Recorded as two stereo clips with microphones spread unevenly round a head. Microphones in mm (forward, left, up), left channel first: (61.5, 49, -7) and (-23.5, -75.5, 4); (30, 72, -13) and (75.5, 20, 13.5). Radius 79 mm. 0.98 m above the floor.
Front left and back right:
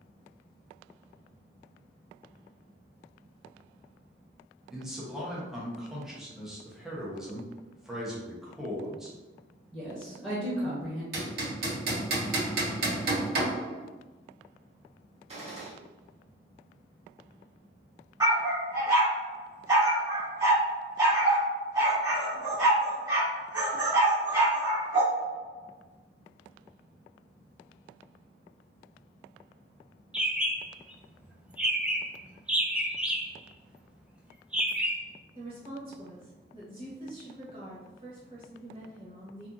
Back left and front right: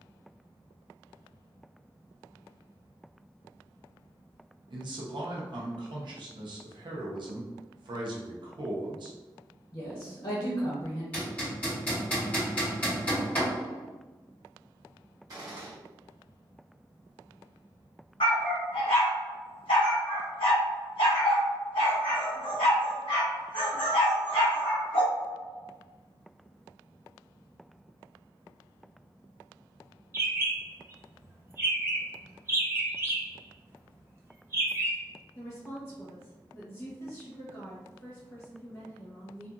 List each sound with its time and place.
4.7 s a man speaking: 35° right, 0.8 m
9.7 s a woman speaking: 150° left, 0.7 m
11.1 s hammering: 140° right, 1.2 m
15.3 s a gunshot: 80° right, 1.1 m
18.2 s a dog barking: 170° left, 1.0 m
30.1 s a bird: 45° right, 0.6 m
35.4 s a woman speaking: 175° left, 1.0 m